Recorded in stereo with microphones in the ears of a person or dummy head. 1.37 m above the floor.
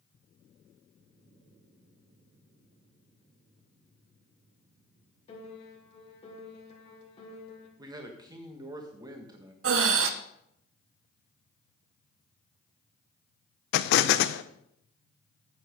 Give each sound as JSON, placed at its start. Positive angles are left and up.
{"t": 5.3, "sound": "a piano", "side_deg": 30, "distance_m": 3.5}
{"t": 7.8, "sound": "a man speaking", "side_deg": -20, "distance_m": 1.5}
{"t": 9.6, "sound": "breathing", "side_deg": -75, "distance_m": 0.8}
{"t": 13.7, "sound": "an explosion", "side_deg": 70, "distance_m": 0.5}